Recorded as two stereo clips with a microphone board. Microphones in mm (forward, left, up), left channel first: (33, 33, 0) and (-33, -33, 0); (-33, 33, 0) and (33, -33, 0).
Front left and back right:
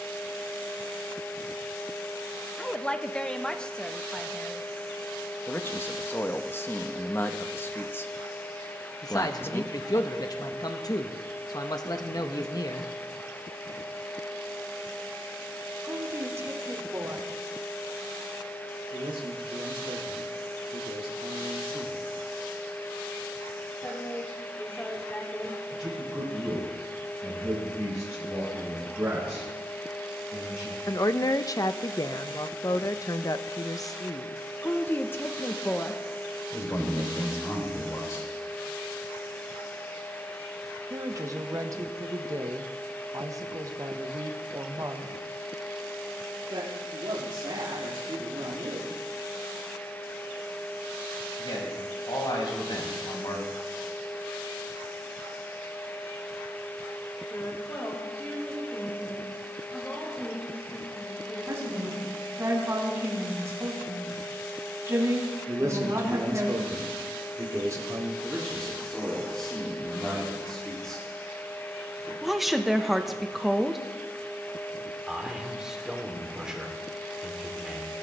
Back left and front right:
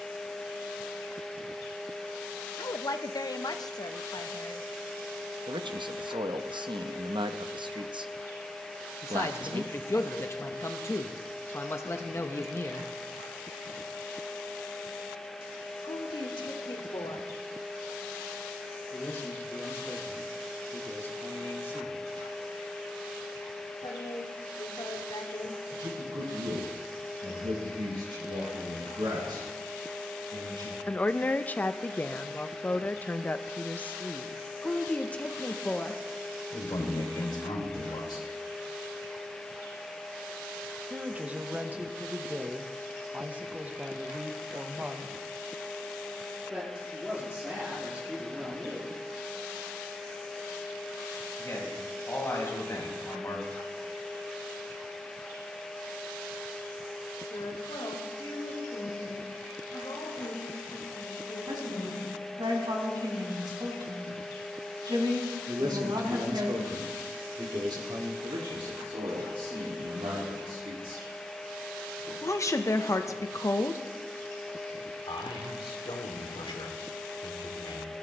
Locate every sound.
2.6 s a woman speaking: 120° left, 0.7 m
5.5 s a man speaking: 20° right, 0.8 m
9.0 s a man speaking: 80° left, 1.0 m
15.8 s a woman speaking: 160° left, 2 m
18.9 s a man speaking: 160° right, 2 m
23.8 s a woman speaking: 110° left, 2.5 m
25.7 s a man speaking: 55° right, 5.5 m
30.9 s a woman speaking: 70° left, 0.5 m
34.6 s a woman speaking: 80° left, 0.7 m
36.5 s a man speaking: 100° left, 3 m
40.8 s a woman speaking: 110° right, 1.1 m
46.5 s a man speaking: 115° right, 2.5 m
51.4 s a man speaking: 75° left, 4.5 m
57.3 s a woman speaking: 110° left, 4 m
61.5 s a woman speaking: 75° right, 6 m
65.5 s a man speaking: 80° right, 2.5 m
68.2 s a man speaking: 40° right, 2.5 m
72.2 s a woman speaking: 135° left, 1.0 m
75.1 s a man speaking: 140° left, 2.5 m